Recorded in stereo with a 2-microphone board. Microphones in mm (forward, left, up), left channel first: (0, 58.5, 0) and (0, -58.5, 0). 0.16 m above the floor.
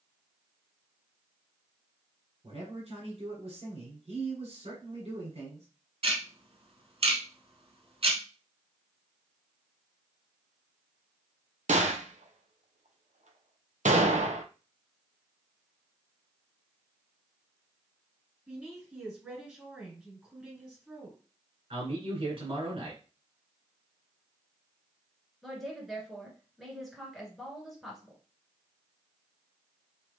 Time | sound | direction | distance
2.4 | a man speaking | 55° right (ahead or behind) | 2.5 m
6.0 | ticking | 50° right (ahead or behind) | 1.1 m
11.7 | a gunshot | 80° right | 0.8 m
18.5 | a woman speaking | 10° right (ahead or behind) | 2.5 m
21.7 | a man speaking | 45° right (ahead or behind) | 2.5 m
25.4 | a woman speaking | centre (ahead or behind) | 1.9 m